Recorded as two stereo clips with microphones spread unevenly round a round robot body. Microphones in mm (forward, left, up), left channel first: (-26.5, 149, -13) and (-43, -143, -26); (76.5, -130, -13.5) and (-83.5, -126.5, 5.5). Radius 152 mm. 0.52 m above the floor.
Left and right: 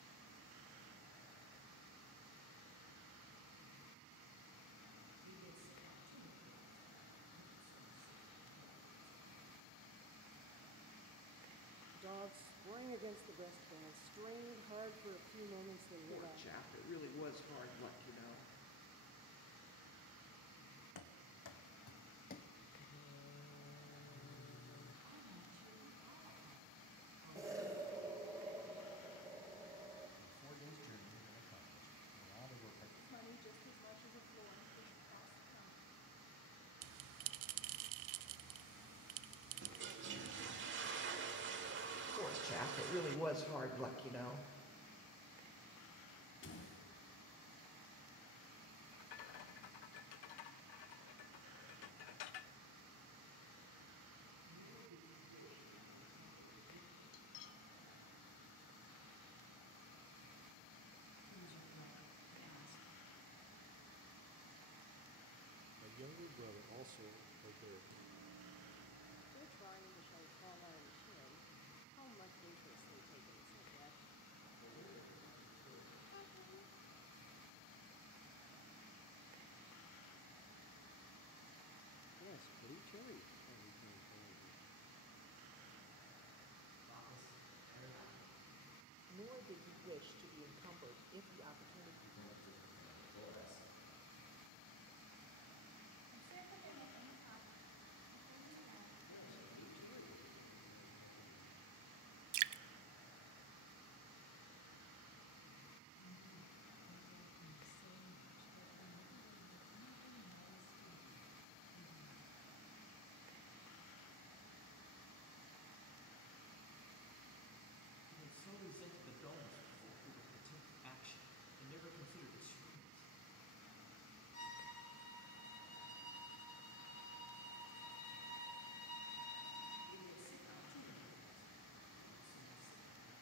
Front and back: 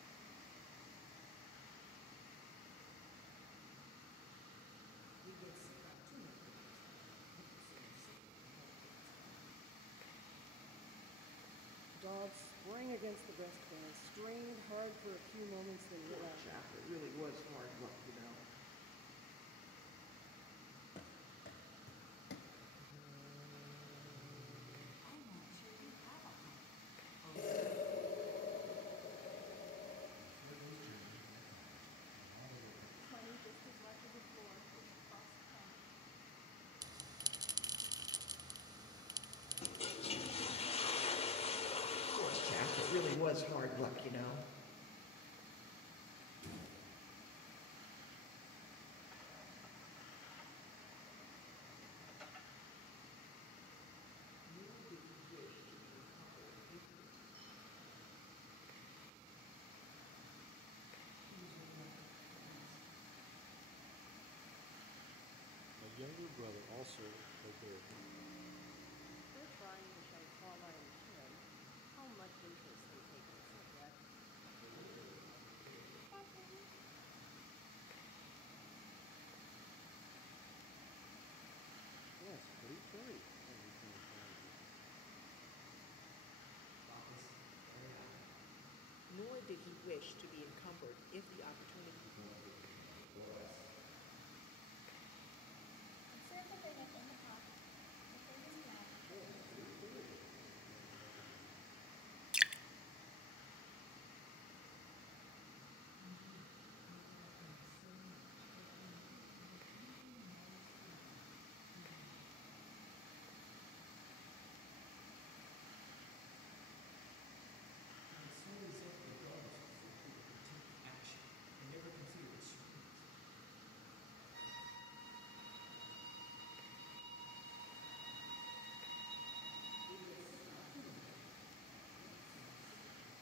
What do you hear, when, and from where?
5.2 s a man speaking: 115° right, 7 m
11.9 s a woman speaking: 150° right, 0.8 m
16.1 s a woman speaking: 105° left, 1.1 m
20.9 s running footsteps: 75° left, 2.5 m; by 22.5 s 15° left, 1.6 m
22.8 s singing: 80° left, 0.6 m
25.0 s a woman speaking: 70° right, 5 m
27.4 s an explosion: 15° right, 2 m
30.2 s a man speaking: 165° left, 2.5 m
33.0 s a woman speaking: 55° left, 1.2 m
36.8 s a bell: 110° right, 0.6 m
39.6 s a toilet flushing: 45° right, 1.3 m
42.2 s a woman speaking: straight ahead, 1.7 m
46.4 s a door slam: 135° left, 3 m
48.9 s a rattle: 90° left, 0.6 m
54.5 s a woman speaking: 80° right, 8.5 m
57.1 s cutlery clinking: 105° left, 1.6 m
61.3 s a woman speaking: 130° left, 4.5 m
65.8 s a man speaking: 140° right, 1.0 m
67.9 s a microwave: 90° right, 6.5 m
69.3 s a woman speaking: 40° left, 1.0 m
74.6 s a man speaking: 150° left, 7.5 m
76.1 s a child speaking: 75° left, 1.0 m
82.2 s a man speaking: 50° left, 0.7 m
86.9 s a man speaking: 145° right, 8.5 m
89.1 s a woman speaking: 20° right, 1.3 m
92.0 s a man speaking: 130° left, 8.5 m
96.1 s a woman speaking: 55° right, 3.5 m
99.1 s a man speaking: 110° left, 8.5 m
102.3 s dripping: 100° right, 0.5 m
106.0 s a woman speaking: 130° left, 2.5 m
118.1 s a man speaking: 175° left, 5 m
124.3 s a violin: 155° left, 9.5 m
129.9 s a man speaking: 115° left, 8.5 m